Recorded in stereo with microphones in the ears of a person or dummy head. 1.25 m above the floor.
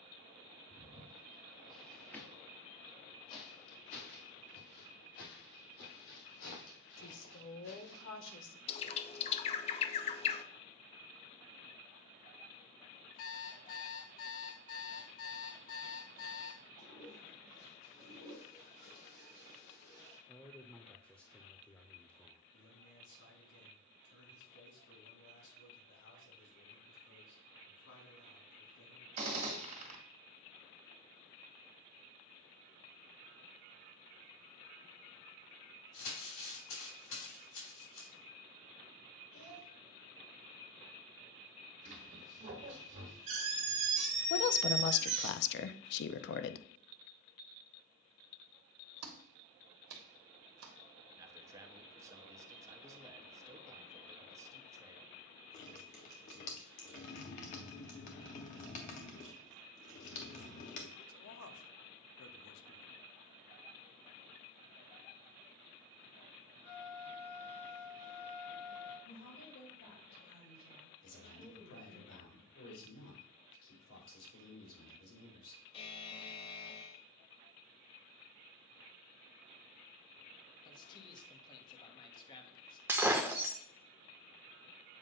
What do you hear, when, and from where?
0.7 s footsteps: 20° right (ahead or behind), 1.8 m; by 8.0 s 75° left (ahead or behind), 4.5 m
7.0 s a woman speaking: 60° left (ahead or behind), 1.1 m
8.7 s a bird: 35° left (ahead or behind), 0.6 m
13.2 s an alarm clock: 70° left (ahead or behind), 3 m
16.8 s a toilet flushing: 70° left (ahead or behind), 2 m
20.3 s a man speaking: centre (ahead or behind), 0.5 m
22.5 s a man speaking: 70° left (ahead or behind), 3 m
29.2 s a gunshot: 40° right (ahead or behind), 1.8 m
35.9 s crumpling: 75° left (ahead or behind), 3 m
39.3 s a child speaking: 80° left, 2.5 m
41.9 s a squeak: 40° right (ahead or behind), 1.2 m
44.3 s a woman speaking: 65° left (ahead or behind), 0.6 m
49.0 s a clap: 85° right, 1.1 m
51.2 s a man speaking: 20° right (ahead or behind), 0.8 m
55.5 s dripping: 40° left (ahead or behind), 1.0 m
61.0 s a man speaking: 65° left (ahead or behind), 0.8 m
66.6 s a flute: 75° left (ahead or behind), 3.5 m
69.0 s a woman speaking: 75° left (ahead or behind), 3 m
71.0 s a man speaking: 90° left, 3 m
75.7 s a buzzer: 35° left (ahead or behind), 0.6 m
80.7 s a man speaking: 25° left (ahead or behind), 1.1 m
82.9 s breaking glass: 5° right (ahead or behind), 0.5 m